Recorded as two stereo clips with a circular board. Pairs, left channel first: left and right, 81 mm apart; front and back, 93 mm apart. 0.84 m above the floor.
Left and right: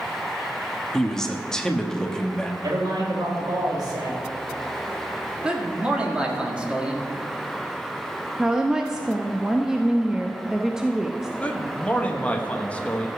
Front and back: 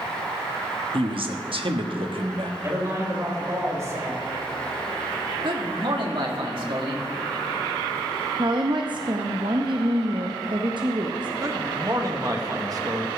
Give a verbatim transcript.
He was a timid-looking man. Never mind about the ball, sir. Good morning, my fine Scully. Holly might spend one evening here every two weeks. Good morning, my fine Scully.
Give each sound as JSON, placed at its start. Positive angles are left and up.
{"t": 0.9, "sound": "a man speaking", "azimuth_deg": 175, "distance_m": 1.1}
{"t": 2.6, "sound": "a man speaking", "azimuth_deg": -125, "distance_m": 3.0}
{"t": 5.4, "sound": "a man speaking", "azimuth_deg": -165, "distance_m": 1.8}
{"t": 8.4, "sound": "a woman speaking", "azimuth_deg": -170, "distance_m": 0.6}
{"t": 11.4, "sound": "a man speaking", "azimuth_deg": 155, "distance_m": 1.2}